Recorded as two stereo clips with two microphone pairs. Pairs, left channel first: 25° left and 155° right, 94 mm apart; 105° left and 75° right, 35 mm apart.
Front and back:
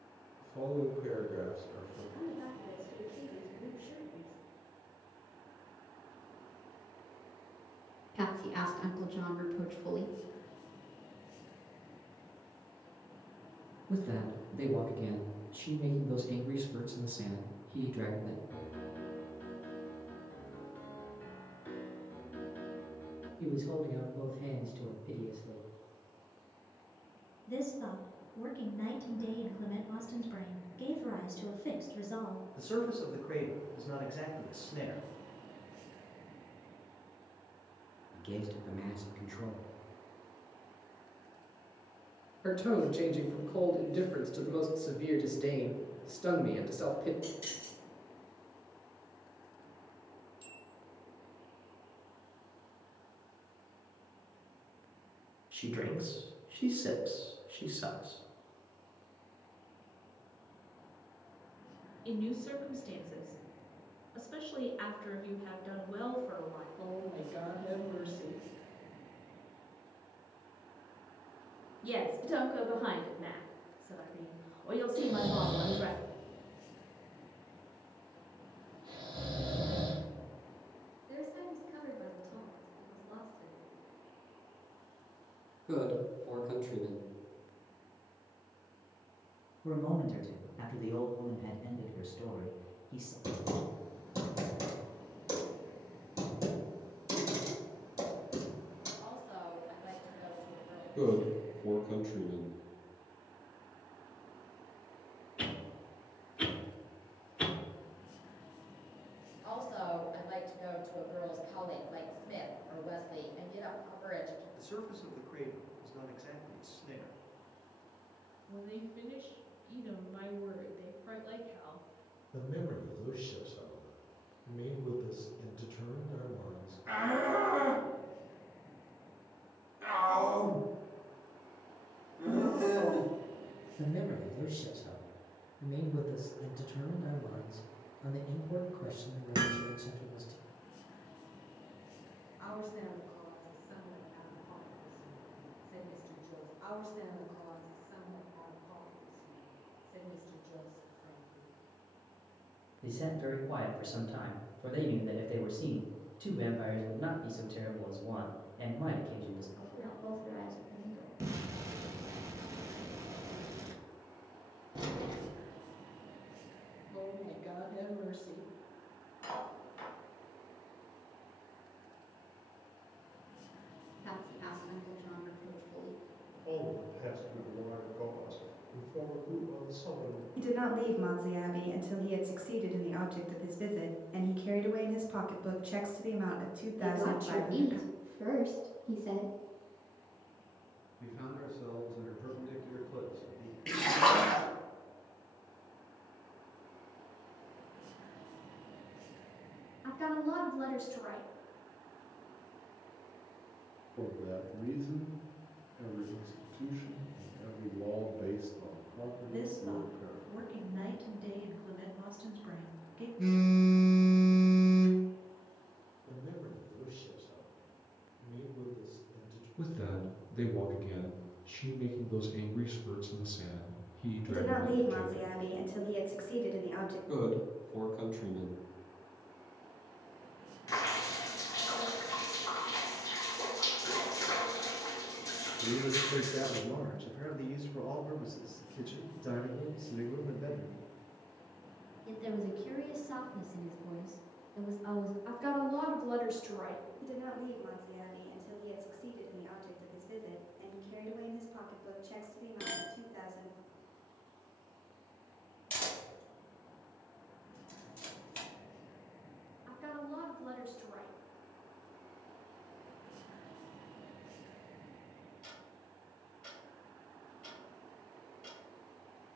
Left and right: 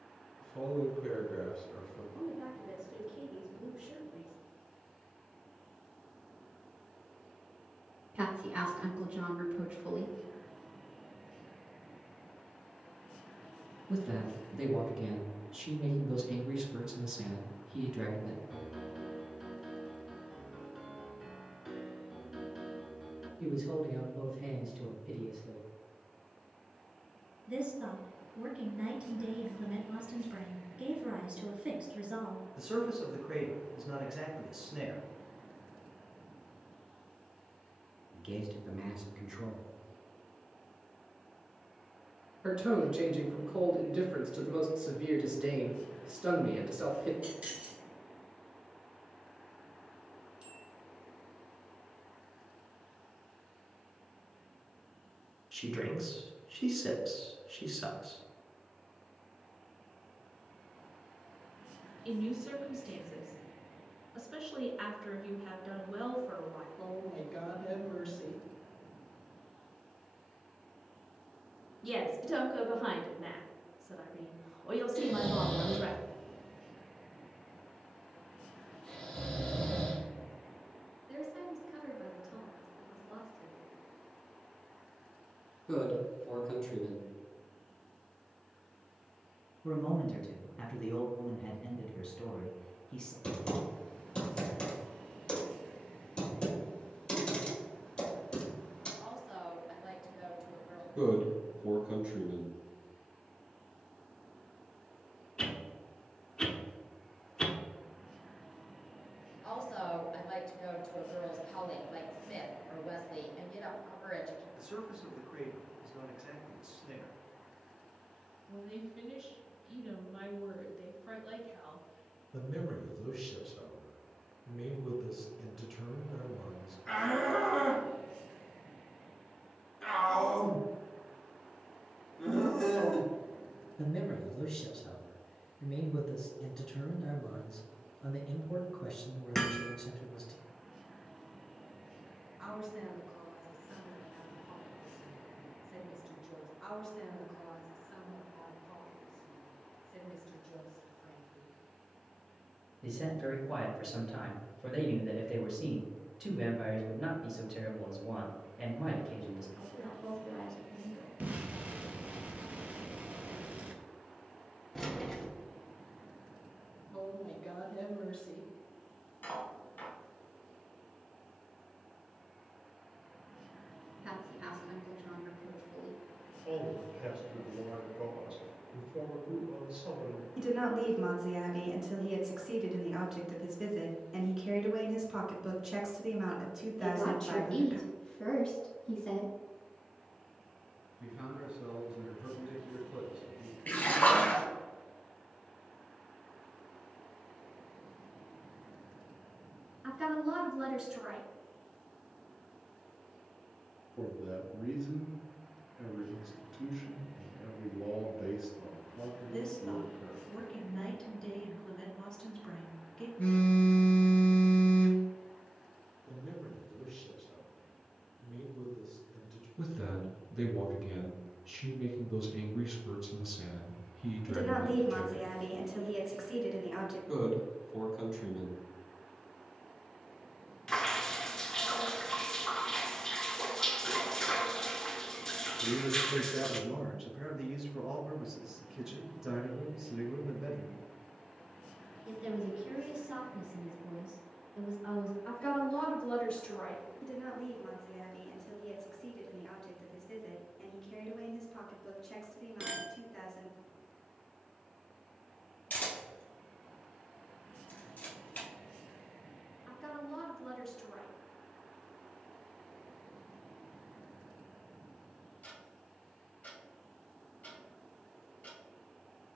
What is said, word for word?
The following paragraphs are from... On the back of it stood Katie's blue shirt waist. Patsy asked Uncle John reproachfully. With that, they walked again, she making those angry spurts in the sand, he dragging them. He was holding out both hands to her piteously. This thought, working night and day in Clement Austin's brain, gave rise to a fixed resolve. The surface of the crater is not exactly a snare. He gazed at the mass of control. Her tone, changing from cold indifference to the most severe disdain, stung me into self-pity. She drinks, she sips, she sucks. In new circumstances, especially after you have done well for a while. Oh, may God have mercy. Yes, don't go behind it, Mac, said Irene, or you'll see my bottle undraped. Their side was covered by the tumult. It was lost to view. Good for countrymen. For a moment or two, after the old woman had ended her story, he said... Also, I'd like to go to a girl... Good for countrymen. Also, I'd like to go to a girls' college like Smith or Wesley and get a proper education. The surface of the crater is not exactly a snare. When they finish, you know, my word, they fright like hell. The memory of those ships, however, remained with us and determined our minds. Ah! Ow! The memory of those ships, however, remained with us and determined our minds on the important question the Revolutionary Center was to... Our Santa Claus is somewhat down heart this year, said Mister Joseph. Our Santa Claus is somewhat down heart this year, said Mister Joseph frankly. They sat very quiet for some time, for they knew that if they were seen, two vampires would not be so terrible as one, and might occasion dis- I hope not both your eyes are angry. Oh, may God have mercy. Patsy asked Uncle John reproachfully. Oliver passed through the line of guards and formed a group of sullen... He did not leave Maudsley Abbey until he had succeeded in the object of his visit, and he carried away in his pocketbook checks to the amount of two thousand five hundred pounds. First, he said. We found ourselves under perpendicular cliffs of the... I've got a lot of letters to write. For that reason, every institution and every law based on property this will thought, occur. Working night and day in Clement Austin's brain, gave... The memory of those ships, however, remained with us and... With that, they walked again, she making those angry spurts in the sand, he dragging them. He did not leave Maudsley Abbey until he had succeeded in the object... Good for countrymen. The English place that was large, apparently used for all purposes. Kitchen, dining room, sitting room, and bedroom. Yet there was a curious softness in his voice. It was always, I've got a lot of letters to write. He did not leave Maudsley Abbey until he had succeeded in the object of his visit, and he carried away in his pocketbook checks to the amount of two thousand... I've got a lot of letters to write.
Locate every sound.
0.4 s a man speaking: 60° left, 1.5 m
2.1 s a woman speaking: 105° right, 1.9 m
8.1 s a woman speaking: 65° right, 1.6 m
13.9 s a man speaking: 115° right, 1.1 m
18.5 s a piano: 10° right, 0.7 m
23.4 s a man speaking: 95° right, 1.6 m
27.5 s a woman speaking: 35° right, 1.8 m
32.6 s a man speaking: 30° right, 1.2 m
38.1 s a man speaking: 60° right, 1.1 m
42.4 s a man speaking: 50° right, 1.3 m
47.2 s keys jangling: 100° right, 1.4 m
50.4 s a bell: 130° right, 0.8 m
55.5 s a man speaking: 155° right, 1.1 m
62.0 s a woman speaking: 35° right, 1.1 m
66.8 s a woman speaking: 170° left, 1.4 m
71.8 s a woman speaking: 135° right, 1.1 m
75.0 s snoring: 175° left, 1.2 m
81.1 s a woman speaking: 130° right, 1.5 m
85.7 s a man speaking: 140° left, 1.2 m
89.6 s a man speaking: 70° left, 1.3 m
93.2 s typing on a keyboard: 160° left, 1.8 m
99.0 s a woman speaking: 120° right, 1.2 m
101.0 s a man speaking: 55° right, 1.5 m
105.4 s a whoosh: 80° left, 0.7 m
109.4 s a woman speaking: 60° left, 1.1 m
114.6 s a man speaking: 70° right, 1.1 m
118.5 s a woman speaking: 115° right, 1.2 m
122.3 s a man speaking: 5° right, 1.1 m
126.9 s a shout: 170° left, 1.6 m
133.8 s a man speaking: 45° left, 1.2 m
139.3 s hammering: 170° right, 0.6 m
142.4 s a woman speaking: 15° right, 1.2 m
146.6 s a woman speaking: 175° right, 2.0 m
152.8 s a man speaking: 150° right, 1.6 m
159.6 s a woman speaking: 65° left, 1.2 m
161.2 s an explosion: 100° right, 0.6 m
164.8 s keys jangling: 170° right, 1.3 m
166.9 s a woman speaking: 95° left, 1.8 m
169.2 s cutlery clinking: 95° left, 1.3 m
174.0 s a woman speaking: 35° right, 1.8 m
176.4 s a man speaking: 115° right, 1.6 m
180.4 s a woman speaking: 105° right, 1.1 m
186.8 s a woman speaking: 170° left, 1.3 m
191.0 s a man speaking: 45° right, 1.8 m
193.7 s a splash: 110° left, 0.9 m
199.8 s a woman speaking: 25° right, 1.6 m
204.0 s a man speaking: 140° right, 1.3 m
209.3 s a woman speaking: 155° left, 1.3 m
213.2 s a phone buzzing: 120° left, 1.2 m
216.1 s a man speaking: straight behind, 1.6 m
219.6 s a man speaking: 10° right, 1.3 m
224.3 s a woman speaking: 15° right, 1.1 m
227.1 s a man speaking: 105° right, 1.2 m
230.7 s dripping: 35° left, 0.5 m
235.6 s a man speaking: 35° right, 1.4 m
242.1 s a woman speaking: 75° right, 1.4 m
245.2 s a woman speaking: 130° left, 1.8 m
247.0 s a woman speaking: straight behind, 1.4 m
252.6 s a clink: 45° right, 0.9 m
255.7 s a camera shutter: 100° left, 1.6 m
259.7 s a woman speaking: 170° left, 1.1 m
265.4 s ticking: 105° left, 1.4 m